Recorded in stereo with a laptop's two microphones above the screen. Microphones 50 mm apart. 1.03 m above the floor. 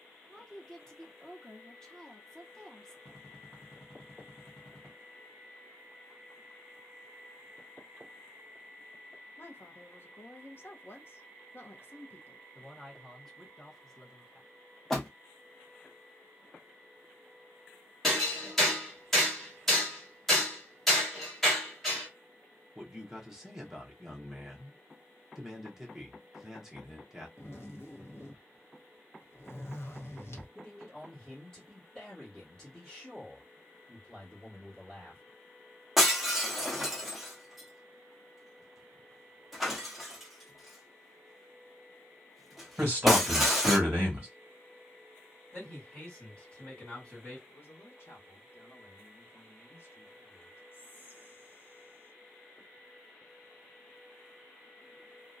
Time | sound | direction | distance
0.3 | a woman speaking | 10° left (ahead or behind) | 0.7 m
3.0 | a gunshot | 20° left (ahead or behind) | 1.7 m
9.4 | a woman speaking | 50° left (ahead or behind) | 0.6 m
12.6 | a man speaking | 10° left (ahead or behind) | 0.7 m
14.9 | a door slam | 10° left (ahead or behind) | 0.7 m
18.0 | hammering | 5° left (ahead or behind) | 1.0 m
22.8 | a man speaking | 10° right (ahead or behind) | 0.7 m
27.4 | a zipper | 60° left (ahead or behind) | 0.7 m
30.6 | a man speaking | 15° left (ahead or behind) | 1.1 m
36.0 | breaking glass | 5° right (ahead or behind) | 0.7 m
42.8 | a man speaking | 30° right (ahead or behind) | 1.2 m
45.5 | a man speaking | 20° left (ahead or behind) | 1.7 m
47.5 | a man speaking | 60° left (ahead or behind) | 1.5 m
50.7 | whispering | 40° left (ahead or behind) | 1.3 m